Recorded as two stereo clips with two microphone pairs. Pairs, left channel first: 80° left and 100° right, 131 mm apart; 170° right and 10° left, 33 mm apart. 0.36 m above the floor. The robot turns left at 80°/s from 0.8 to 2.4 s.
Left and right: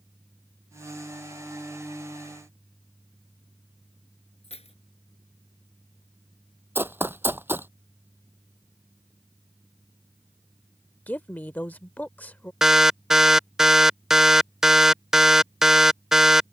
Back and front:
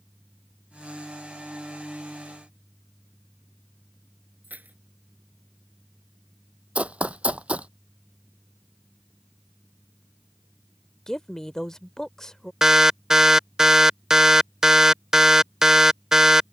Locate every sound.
4.4 s keys jangling: 40° left
6.8 s running footsteps: 30° right
11.1 s a woman speaking: 140° left
12.6 s an alarm: 25° right